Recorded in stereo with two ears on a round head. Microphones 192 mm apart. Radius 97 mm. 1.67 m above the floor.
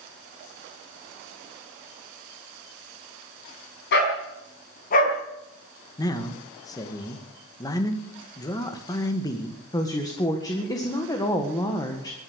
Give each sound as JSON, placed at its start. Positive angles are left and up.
{"t": 3.9, "sound": "a dog barking", "side_deg": 55, "distance_m": 4.5}
{"t": 6.0, "sound": "a man speaking", "side_deg": 20, "distance_m": 1.6}
{"t": 9.7, "sound": "a woman speaking", "side_deg": 20, "distance_m": 1.9}